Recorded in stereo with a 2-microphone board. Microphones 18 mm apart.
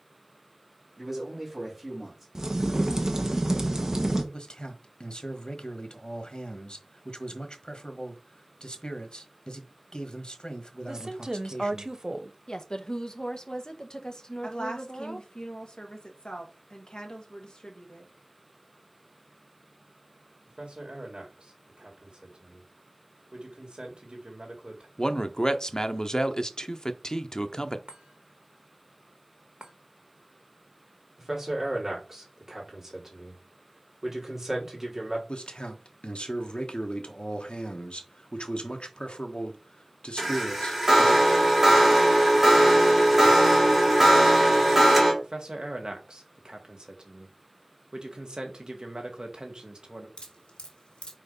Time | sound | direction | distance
1.0 | a man speaking | 10° right (ahead or behind) | 3 m
2.4 | a crack | 35° right (ahead or behind) | 1.1 m
4.3 | a man speaking | 60° left (ahead or behind) | 1.4 m
10.9 | a woman speaking | 30° right (ahead or behind) | 0.8 m
12.5 | a woman speaking | 40° left (ahead or behind) | 1.0 m
14.4 | a woman speaking | 55° left (ahead or behind) | 1.9 m
20.5 | a man speaking | 80° right | 1.6 m
25.0 | a man speaking | 40° left (ahead or behind) | 0.7 m
27.9 | a chime | 75° right (ahead or behind) | 1.3 m
31.2 | a man speaking | 25° right (ahead or behind) | 2.5 m
35.3 | a man speaking | 85° left | 1.4 m
40.2 | a chime | 15° right (ahead or behind) | 3 m
45.2 | a man speaking | 50° right (ahead or behind) | 1.5 m
50.2 | dripping | 70° left (ahead or behind) | 2.5 m